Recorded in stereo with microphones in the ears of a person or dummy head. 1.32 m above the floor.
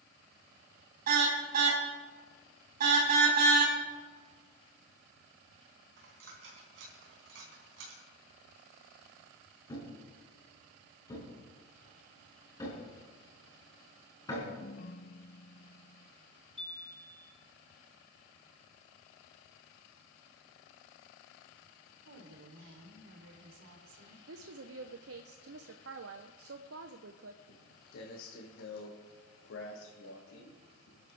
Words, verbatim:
This was a view of the case, to Mister Carlyle, so plausibly put. Denniston Hill, grass walking?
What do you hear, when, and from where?
1.1 s a car horn: 60° right (ahead or behind), 3.5 m
6.0 s a dropped coin: 75° right (ahead or behind), 3.5 m
9.7 s a thud: 20° left (ahead or behind), 4.5 m
14.6 s a ringtone: 40° left (ahead or behind), 1.1 m
16.6 s a chime: 5° left (ahead or behind), 4.5 m
22.1 s a woman speaking: 75° right (ahead or behind), 4 m
24.3 s a woman speaking: 70° right (ahead or behind), 0.9 m
27.5 s footsteps: 55° left (ahead or behind), 4 m; by 31.2 s 70° left (ahead or behind), 4 m